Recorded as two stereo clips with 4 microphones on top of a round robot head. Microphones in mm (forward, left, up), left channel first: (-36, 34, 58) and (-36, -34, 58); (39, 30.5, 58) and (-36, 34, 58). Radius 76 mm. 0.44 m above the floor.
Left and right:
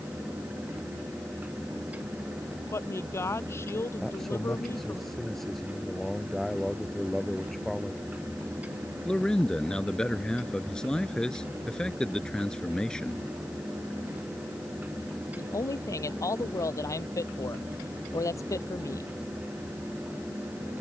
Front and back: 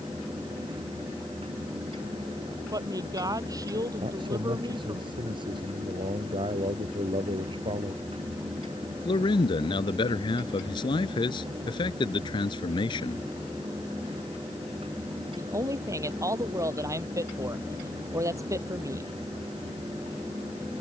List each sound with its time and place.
2.7 s a woman speaking: 140° left
4.0 s a man speaking: 175° left
9.1 s a man speaking: 10° left
15.4 s a man speaking: 130° left